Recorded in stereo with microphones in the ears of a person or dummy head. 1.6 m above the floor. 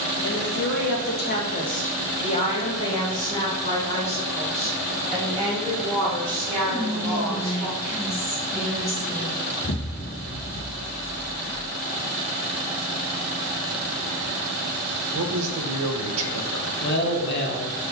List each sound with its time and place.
0.2 s a woman speaking: 70° left (ahead or behind), 1.3 m; by 7.7 s centre (ahead or behind), 4 m
6.7 s whispering: 25° left (ahead or behind), 3.5 m
9.6 s an explosion: 45° left (ahead or behind), 0.7 m
15.1 s a man speaking: 75° right (ahead or behind), 1.1 m
16.8 s a man speaking: 65° left (ahead or behind), 1.3 m